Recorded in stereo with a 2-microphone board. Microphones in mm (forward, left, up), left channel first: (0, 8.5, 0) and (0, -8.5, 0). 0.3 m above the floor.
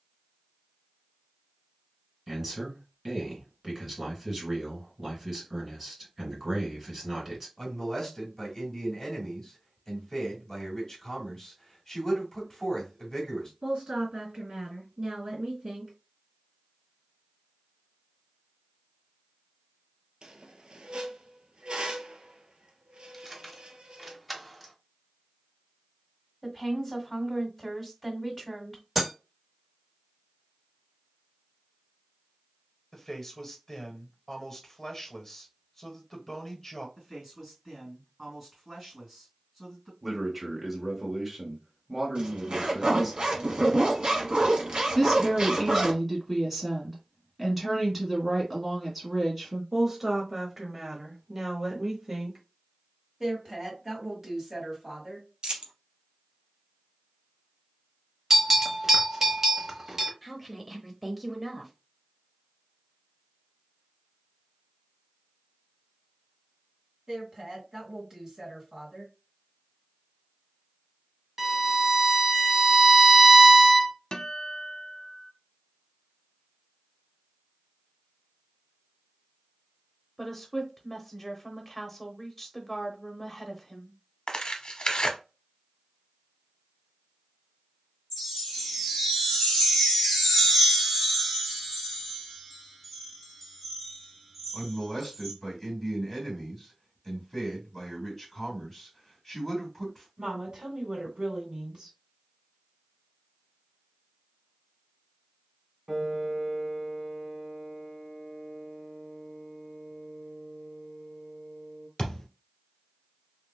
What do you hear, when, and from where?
2.3 s a man speaking: 20° right (ahead or behind), 2.5 m
7.6 s a man speaking: 25° left (ahead or behind), 2 m
13.6 s a woman speaking: 65° right (ahead or behind), 2.5 m
20.2 s a squeak: 75° right (ahead or behind), 0.7 m
23.1 s keys jangling: 5° right (ahead or behind), 0.9 m
26.4 s a woman speaking: 5° right (ahead or behind), 1.5 m
28.9 s breaking glass: 10° right (ahead or behind), 2.5 m
32.9 s a man speaking: 20° left (ahead or behind), 1.3 m
37.0 s a man speaking: 15° right (ahead or behind), 3 m
40.0 s a man speaking: 10° right (ahead or behind), 1.3 m
42.1 s a zipper: 70° right (ahead or behind), 1.2 m
45.0 s a woman speaking: 5° right (ahead or behind), 2.5 m
49.7 s a woman speaking: 15° right (ahead or behind), 1.0 m
53.2 s a woman speaking: 20° right (ahead or behind), 2.5 m
55.4 s a dropped coin: 75° right (ahead or behind), 1.1 m
58.3 s a bell: 30° right (ahead or behind), 1.0 m
60.2 s a woman speaking: 5° right (ahead or behind), 0.9 m
67.1 s a woman speaking: 30° right (ahead or behind), 2.5 m
71.4 s a violin: 15° right (ahead or behind), 0.6 m
74.1 s a guitar: 65° left (ahead or behind), 0.5 m
80.2 s a woman speaking: 10° left (ahead or behind), 0.9 m
84.3 s tearing paper: 60° left (ahead or behind), 0.7 m
88.1 s a chime: 5° right (ahead or behind), 1.8 m
94.5 s a man speaking: 5° left (ahead or behind), 2.5 m
100.2 s a woman speaking: 55° right (ahead or behind), 2.5 m
105.9 s a piano: 20° right (ahead or behind), 1.5 m
112.0 s a thud: 35° left (ahead or behind), 1.7 m